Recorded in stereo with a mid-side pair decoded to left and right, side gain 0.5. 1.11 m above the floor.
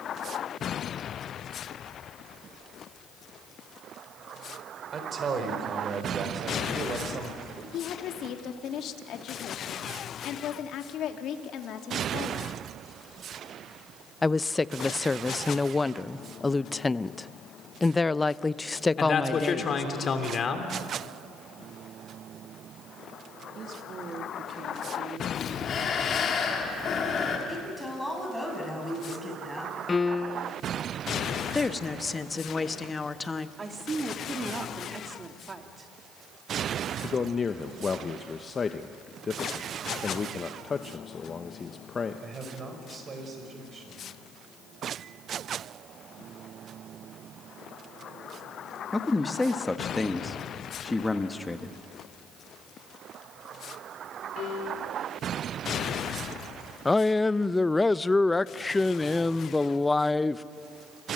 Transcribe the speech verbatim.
I tell you, Comrade Jackson, I feel like some... He had received a finished education and was an accurate Greek and Latin scholar. I was sick of the service, and no wonder, a lieutenant. And they're likely to stick and all my And that's what days. You're trying to tell me now? There's no sense in wasting our time. I see you're putting up an excellent fight. To go near him while he is reciting difficult, and we cannot touch him so long as he is praying. I have not the slightest objection. How can you say such things? She remonstrated. I am the resurrection and the life.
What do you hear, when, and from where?
4.9 s a man speaking: 45° right, 4.5 m
7.7 s a woman speaking: 65° left, 2 m
14.2 s a woman speaking: 20° left, 0.5 m
19.0 s a man speaking: 45° left, 3 m
23.6 s a woman speaking: 55° right, 2.5 m
25.4 s breathing: 50° left, 3.5 m
27.5 s a woman speaking: straight ahead, 8.5 m
29.9 s a piano: 25° left, 0.7 m
31.6 s a woman speaking: 25° left, 1.3 m
33.6 s a woman speaking: 30° right, 3 m
37.0 s a man speaking: 35° left, 0.9 m
42.2 s a man speaking: 40° right, 6 m
48.9 s a man speaking: 15° left, 1.6 m
54.4 s a piano: 60° left, 3.5 m
56.9 s a man speaking: 15° left, 0.6 m